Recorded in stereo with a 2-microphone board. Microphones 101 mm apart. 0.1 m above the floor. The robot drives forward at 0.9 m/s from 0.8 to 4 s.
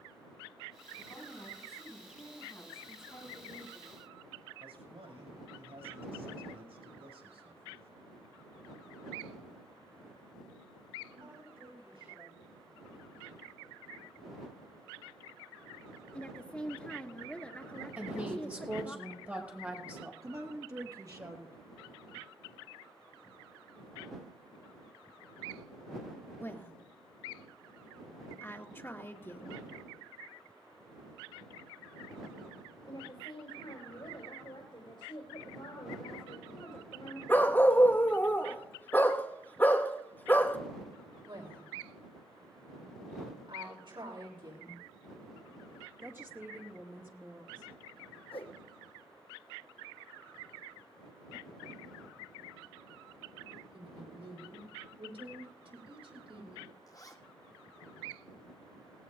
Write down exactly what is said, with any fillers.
As for money, he hasn't hesitated to bless himself with. And at the same time, Marilla recollected and he, the sportsman, thought to hide himself. Come out and drink, he shouted. Well, I'll try again. And at the same time, Marilla recollected that she had put the bottle of Well, I'll try again. Legislating women's morals. And he knew, returned to each agreement.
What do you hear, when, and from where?
1.0 s a woman speaking: 30° left (ahead or behind), 9 m; by 3.9 s 25° left (ahead or behind), 11.5 m
4.6 s a man speaking: 75° right (ahead or behind), 5.5 m
11.1 s a woman speaking: 65° right (ahead or behind), 8 m
16.1 s a woman speaking: 10° left (ahead or behind), 1.3 m
18.0 s a woman speaking: 15° right (ahead or behind), 5 m
20.2 s a woman speaking: 35° right (ahead or behind), 2.5 m
26.4 s a woman speaking: 25° left (ahead or behind), 1.7 m
32.9 s a woman speaking: 55° left (ahead or behind), 4 m
37.3 s a dog barking: 20° left (ahead or behind), 1.7 m
41.3 s a woman speaking: 55° right (ahead or behind), 6 m
46.0 s a woman speaking: 20° right (ahead or behind), 2.5 m
48.3 s a whoosh: 65° left (ahead or behind), 1.7 m
53.7 s a woman speaking: 70° right (ahead or behind), 4.5 m
56.9 s a zipper: 35° left (ahead or behind), 1.5 m